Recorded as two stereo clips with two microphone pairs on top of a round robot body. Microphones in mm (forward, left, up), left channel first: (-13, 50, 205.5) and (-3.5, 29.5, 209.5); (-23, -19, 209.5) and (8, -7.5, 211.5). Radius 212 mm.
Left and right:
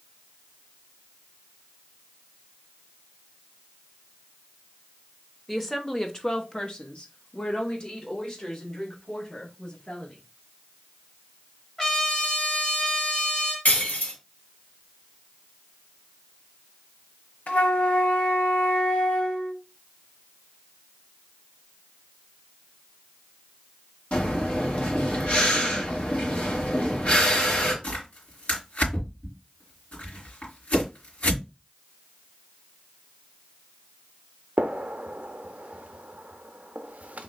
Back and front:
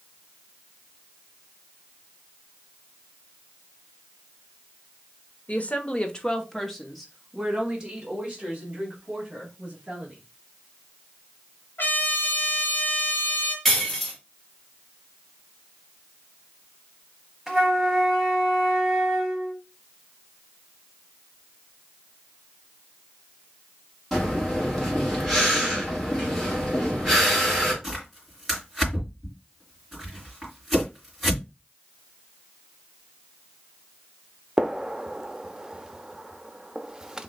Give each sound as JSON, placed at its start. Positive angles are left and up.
{"t": 5.5, "sound": "a woman speaking", "azimuth_deg": -175, "distance_m": 1.4}
{"t": 11.8, "sound": "a trumpet", "azimuth_deg": -175, "distance_m": 1.0}
{"t": 13.7, "sound": "breaking glass", "azimuth_deg": 120, "distance_m": 1.4}
{"t": 17.5, "sound": "a flute", "azimuth_deg": 105, "distance_m": 0.9}
{"t": 24.1, "sound": "breathing", "azimuth_deg": 115, "distance_m": 2.5}
{"t": 27.8, "sound": "tearing paper", "azimuth_deg": 105, "distance_m": 3.5}
{"t": 34.6, "sound": "a gunshot", "azimuth_deg": -55, "distance_m": 0.5}